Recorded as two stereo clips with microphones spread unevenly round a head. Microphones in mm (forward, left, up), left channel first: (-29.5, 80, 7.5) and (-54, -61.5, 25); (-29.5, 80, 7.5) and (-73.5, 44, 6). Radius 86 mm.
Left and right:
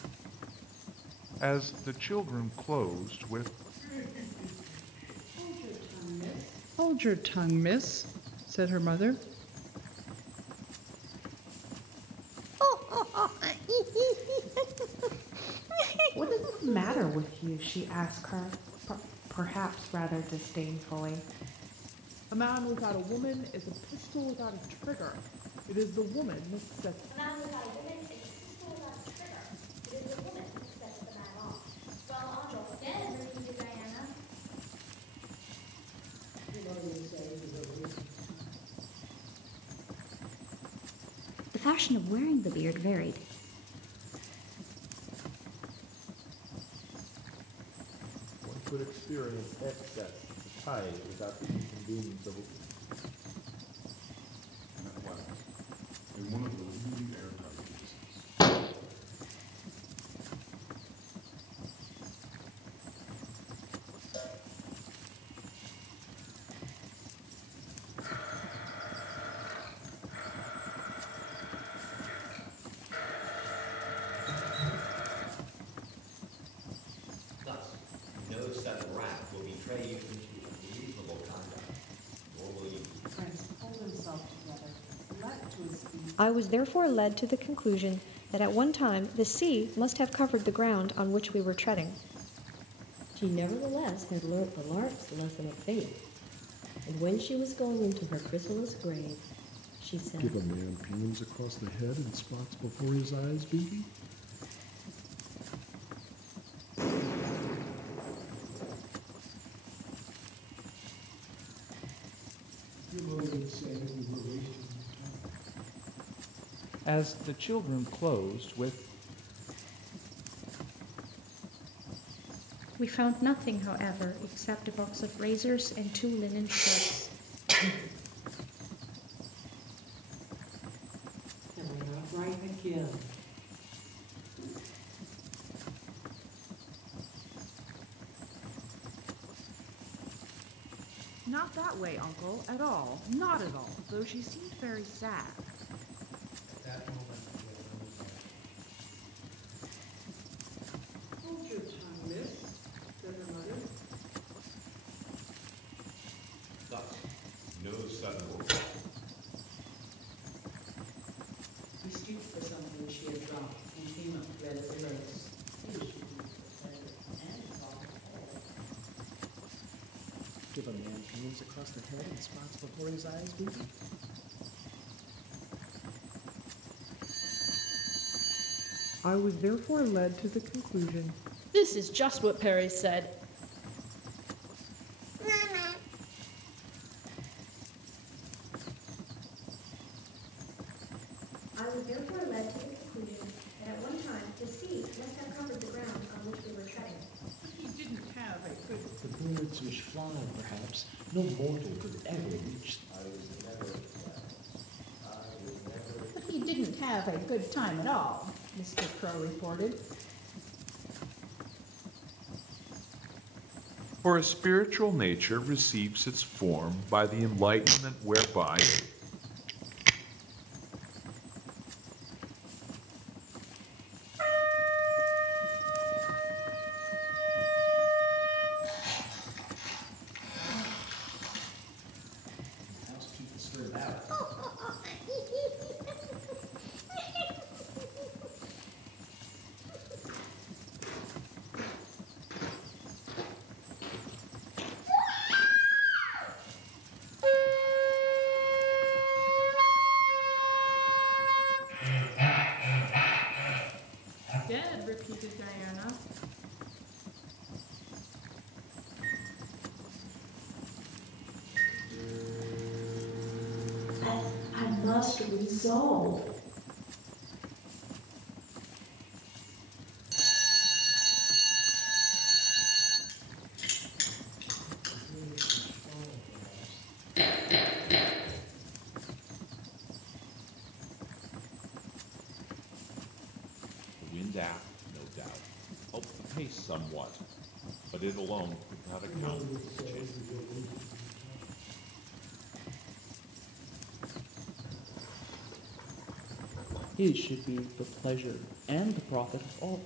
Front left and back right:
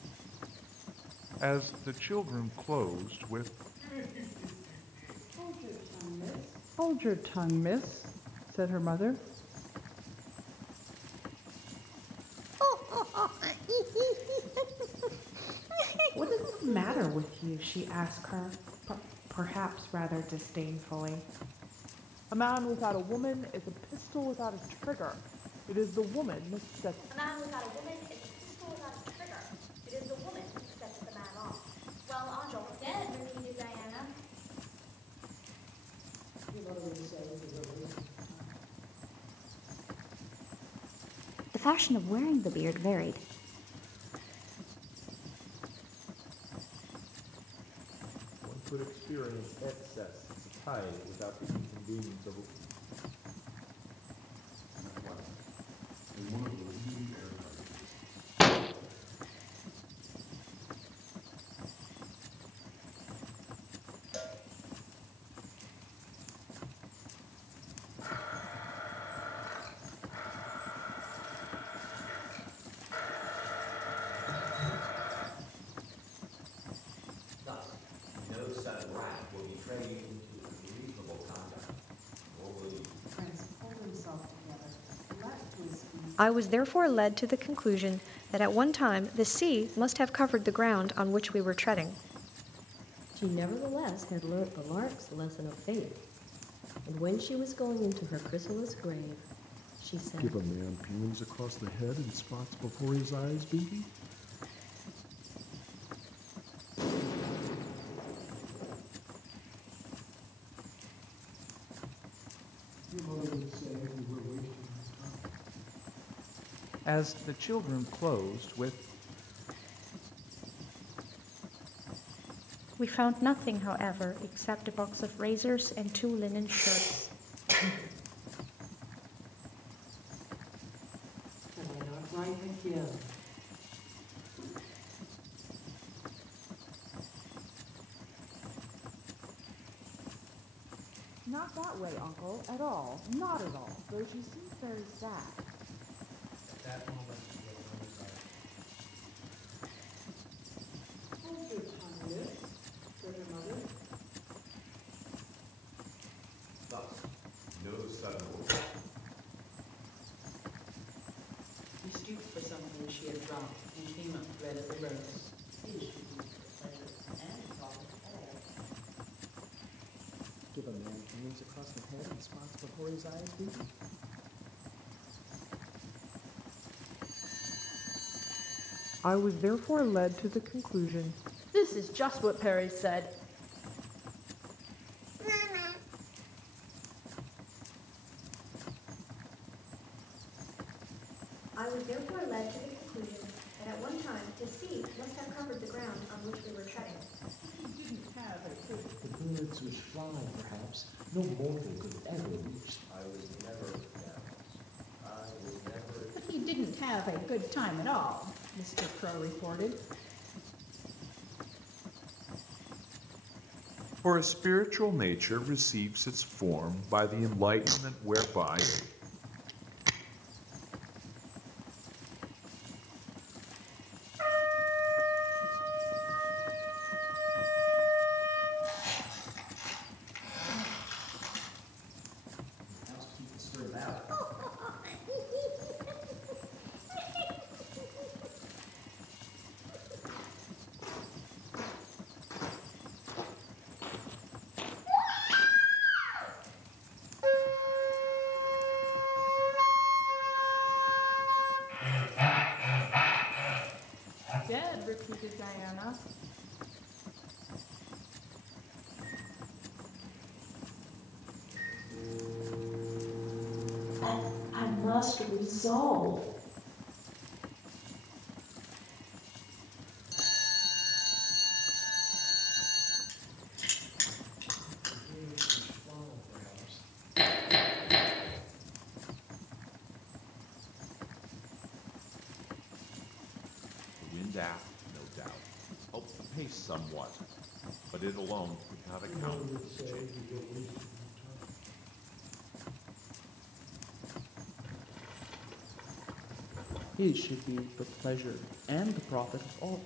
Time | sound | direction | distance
1.4 | a man speaking | 160° left | 0.7 m
3.8 | laughter | 90° left | 6.5 m
5.4 | a woman speaking | 85° right | 4 m
6.8 | a woman speaking | 65° right | 0.6 m
12.6 | laughter | 170° right | 0.7 m
16.1 | a woman speaking | 160° left | 1.4 m
22.3 | a woman speaking | 90° left | 0.6 m
27.1 | a woman speaking | 120° left | 6 m
32.8 | a woman speaking | 95° left | 8.5 m
36.5 | a man speaking | 45° left | 3.5 m
41.5 | a woman speaking | 85° left | 0.7 m
48.5 | a man speaking | 15° left | 1.2 m
51.4 | a thud | 70° right | 2.5 m
54.8 | a man speaking | 155° right | 3.5 m
58.4 | an explosion | 125° left | 0.8 m
64.1 | a cowbell | 140° left | 3 m
68.0 | a blender | 75° left | 4.5 m
74.3 | dripping | 145° right | 8.5 m
77.5 | a man speaking | 135° right | 8.5 m
83.2 | a woman speaking | 155° right | 4 m
86.2 | a woman speaking | 130° left | 0.7 m
93.2 | a woman speaking | 20° left | 1.2 m
100.1 | a man speaking | 60° left | 0.7 m
106.8 | an explosion | 5° left | 0.7 m
112.9 | a man speaking | 55° right | 3.5 m
116.8 | a man speaking | 25° left | 0.7 m
122.8 | a woman speaking | 95° left | 1.1 m
126.5 | breathing | 175° left | 5.5 m
131.6 | a woman speaking | 45° right | 3 m
134.4 | a whoosh | 110° left | 7 m
141.3 | a woman speaking | 95° right | 0.8 m
146.5 | a man speaking | 100° left | 9 m
151.2 | a woman speaking | 70° right | 4.5 m
156.7 | a man speaking | 140° right | 7 m
158.5 | tearing paper | straight behind | 6 m
161.8 | a woman speaking | 100° left | 6 m
165.6 | a woman speaking | 110° left | 9.5 m
170.4 | a man speaking | 120° right | 1.5 m
177.0 | a bell | 100° right | 7 m
179.0 | a woman speaking | 100° left | 0.5 m
181.5 | a woman speaking | 45° right | 0.7 m
185.2 | a child speaking | 165° right | 0.7 m
191.6 | a woman speaking | 90° left | 6.5 m
197.4 | a woman speaking | 100° right | 3 m
199.0 | a man speaking | 135° right | 2.5 m
202.9 | a man speaking | 130° left | 6.5 m
206.2 | a woman speaking | 10° left | 1.6 m
208.8 | tearing paper | 5° right | 2 m
214.0 | a man speaking | 175° right | 0.9 m
217.7 | tape being pulled | 135° right | 0.7 m
224.2 | a trumpet | 165° right | 4.5 m
228.6 | a squeak | 80° left | 9.5 m
232.7 | a man speaking | 135° right | 8 m
234.1 | laughter | 170° left | 2 m
240.1 | footsteps | 50° left | 5 m
244.9 | a baby crying | 75° left | 6.5 m
247.2 | a flute | 160° right | 1.5 m
251.7 | breathing | 100° left | 9 m
254.5 | a woman speaking | 65° left | 2.5 m
259.0 | a microwave | 70° right | 2.5 m
264.0 | a woman speaking | 60° left | 4 m
270.1 | a bell | 15° right | 1.2 m
273.1 | crushing | 85° left | 8 m
274.9 | a man speaking | 125° left | 7.5 m
277.2 | hammering | 115° left | 5.5 m
284.0 | a man speaking | 20° left | 1.0 m
289.1 | a man speaking | 130° left | 4.5 m
294.6 | boiling | 145° left | 2.5 m
297.0 | a woman speaking | 20° left | 1.0 m